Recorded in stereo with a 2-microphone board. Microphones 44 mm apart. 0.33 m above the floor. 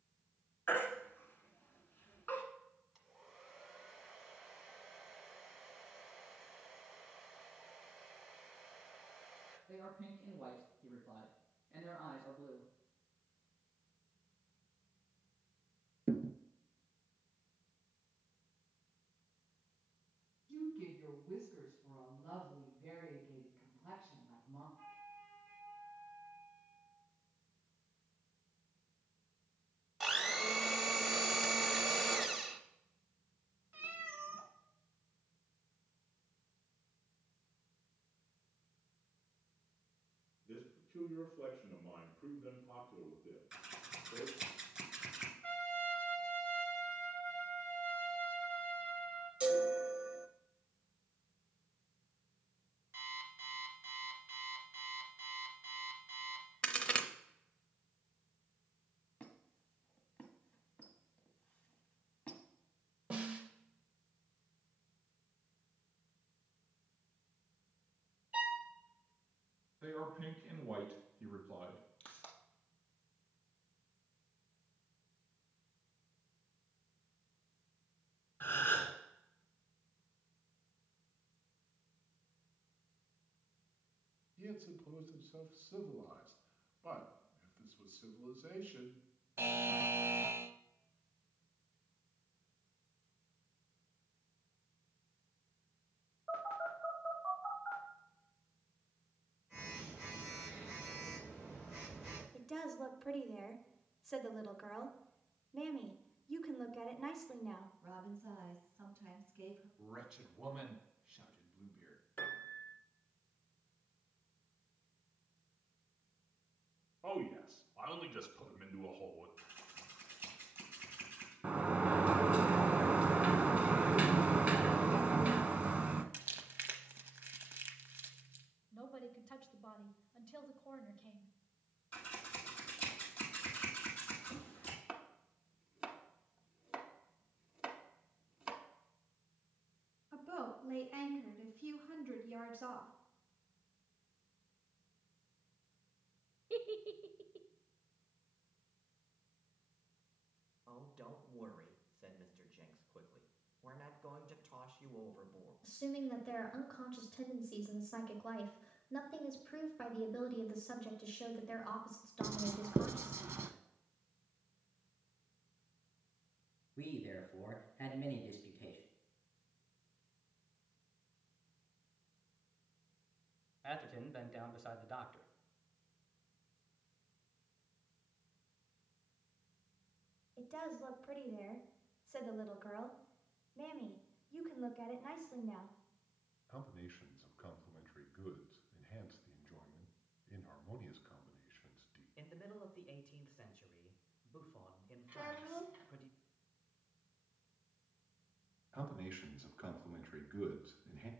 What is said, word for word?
They are pink and white, he replied, and their eyes are blue. You get your whiskers for a lovely variegated complexion like mine. This peculiar reflection of mine proved unpopular with them. First, they are pink and white, he replied. He had supposed himself civilized, but if this was civilization, It does look pretty there, said the little girl. Mammy, you can look at it nicely now. Robin's eyes sometimes gave her... Wretched woman, shouted Bluebeard. Oh yes, I only just put him into a hole. Nobody could touch the body until the coroner came. A boat lay anchored a few hundred yards off. Oh, don't worry, said Mister Jenks quickly. We're not going to toss you overboard. Assuming that there are unconscious tendencies in the psychic life, nothing is proved by the ability of the subject to show that their opposites dominate his consciousness. We, therefore, had many disputations. Atherton bent down beside the doctor. It does look pretty there, said the little girl. Mammy, you can look at it nicely now. Combinations of complementary goods enhance the enjoyment. Inharmonious combinations do. In the middle of the eighteenth century, Buffon in France produced... Combinations of complementary goods enhance...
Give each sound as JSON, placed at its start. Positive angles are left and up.
{"t": 0.7, "sound": "a baby crying", "side_deg": 45, "distance_m": 1.8}
{"t": 3.0, "sound": "a hair dryer", "side_deg": -10, "distance_m": 1.5}
{"t": 9.7, "sound": "a man speaking", "side_deg": -20, "distance_m": 3.0}
{"t": 16.1, "sound": "a thud", "side_deg": -45, "distance_m": 0.7}
{"t": 20.5, "sound": "a woman speaking", "side_deg": -5, "distance_m": 3.5}
{"t": 24.8, "sound": "a flute", "side_deg": -25, "distance_m": 4.0}
{"t": 30.0, "sound": "a blender", "side_deg": -5, "distance_m": 1.1}
{"t": 33.7, "sound": "a cat meowing", "side_deg": -60, "distance_m": 1.1}
{"t": 40.5, "sound": "a man speaking", "side_deg": -15, "distance_m": 4.0}
{"t": 43.5, "sound": "scissors", "side_deg": -15, "distance_m": 1.7}
{"t": 45.4, "sound": "a trumpet", "side_deg": 40, "distance_m": 1.8}
{"t": 49.4, "sound": "a chime", "side_deg": -25, "distance_m": 0.7}
{"t": 52.9, "sound": "an alarm clock", "side_deg": -60, "distance_m": 2.5}
{"t": 56.6, "sound": "a crack", "side_deg": 25, "distance_m": 0.6}
{"t": 59.2, "sound": "a squeak", "side_deg": 25, "distance_m": 1.3}
{"t": 63.1, "sound": "a snare drum", "side_deg": -30, "distance_m": 1.1}
{"t": 68.3, "sound": "a violin", "side_deg": -35, "distance_m": 1.1}
{"t": 69.8, "sound": "a man speaking", "side_deg": -35, "distance_m": 1.8}
{"t": 72.0, "sound": "a pop", "side_deg": 30, "distance_m": 1.7}
{"t": 78.4, "sound": "a gasp", "side_deg": 45, "distance_m": 2.5}
{"t": 84.4, "sound": "a man speaking", "side_deg": -45, "distance_m": 1.6}
{"t": 89.4, "sound": "a buzzer", "side_deg": -75, "distance_m": 0.5}
{"t": 96.3, "sound": "a phone buzzing", "side_deg": -15, "distance_m": 4.0}
{"t": 102.3, "sound": "a woman speaking", "side_deg": 5, "distance_m": 0.9}
{"t": 107.8, "sound": "a woman speaking", "side_deg": -60, "distance_m": 3.0}
{"t": 109.8, "sound": "a man speaking", "side_deg": -15, "distance_m": 2.5}
{"t": 112.2, "sound": "a piano", "side_deg": 45, "distance_m": 2.0}
{"t": 117.0, "sound": "a man speaking", "side_deg": -20, "distance_m": 1.0}
{"t": 119.4, "sound": "scissors", "side_deg": -55, "distance_m": 2.5}
{"t": 121.4, "sound": "a sliding door", "side_deg": -35, "distance_m": 0.7}
{"t": 126.1, "sound": "crumpling", "side_deg": -60, "distance_m": 0.8}
{"t": 128.7, "sound": "a woman speaking", "side_deg": 20, "distance_m": 1.0}
{"t": 131.9, "sound": "scissors", "side_deg": 35, "distance_m": 1.8}
{"t": 134.9, "sound": "chopping", "side_deg": -25, "distance_m": 0.9}
{"t": 140.1, "sound": "a woman speaking", "side_deg": -40, "distance_m": 1.7}
{"t": 146.5, "sound": "a giggle", "side_deg": -45, "distance_m": 0.5}
{"t": 150.7, "sound": "a man speaking", "side_deg": -20, "distance_m": 0.8}
{"t": 155.6, "sound": "a woman speaking", "side_deg": 15, "distance_m": 1.1}
{"t": 162.2, "sound": "writing", "side_deg": -90, "distance_m": 0.5}
{"t": 166.8, "sound": "a man speaking", "side_deg": 55, "distance_m": 2.5}
{"t": 173.6, "sound": "a man speaking", "side_deg": -10, "distance_m": 1.3}
{"t": 180.4, "sound": "a woman speaking", "side_deg": 10, "distance_m": 1.3}
{"t": 186.5, "sound": "a man speaking", "side_deg": 35, "distance_m": 1.2}
{"t": 192.2, "sound": "a man speaking", "side_deg": 30, "distance_m": 1.1}
{"t": 195.1, "sound": "a child speaking", "side_deg": -40, "distance_m": 1.7}
{"t": 198.7, "sound": "a man speaking", "side_deg": -35, "distance_m": 1.7}